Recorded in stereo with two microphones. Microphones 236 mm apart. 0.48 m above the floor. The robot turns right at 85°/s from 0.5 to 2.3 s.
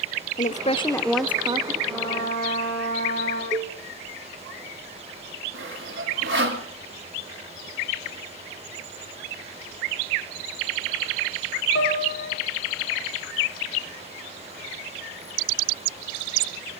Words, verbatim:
An expression that once confident.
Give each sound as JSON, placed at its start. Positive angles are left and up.
{"t": 0.4, "sound": "a woman speaking", "azimuth_deg": 120, "distance_m": 0.9}
{"t": 1.9, "sound": "a trumpet", "azimuth_deg": 5, "distance_m": 6.0}
{"t": 3.5, "sound": "a cowbell", "side_deg": -30, "distance_m": 0.8}
{"t": 5.5, "sound": "sawing", "side_deg": -55, "distance_m": 2.5}
{"t": 11.8, "sound": "a piano", "side_deg": 65, "distance_m": 4.5}